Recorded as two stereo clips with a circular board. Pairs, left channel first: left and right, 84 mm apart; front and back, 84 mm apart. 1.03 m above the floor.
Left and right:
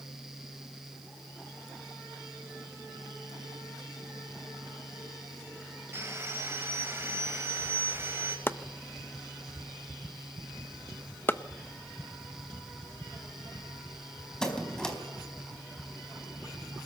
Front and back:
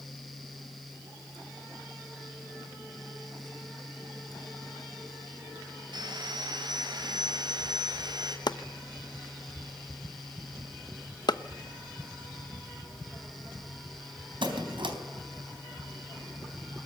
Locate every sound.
5.9 s sawing: 150° right, 4 m
8.5 s chopping: 30° left, 0.9 m
14.4 s a squeak: 170° left, 4 m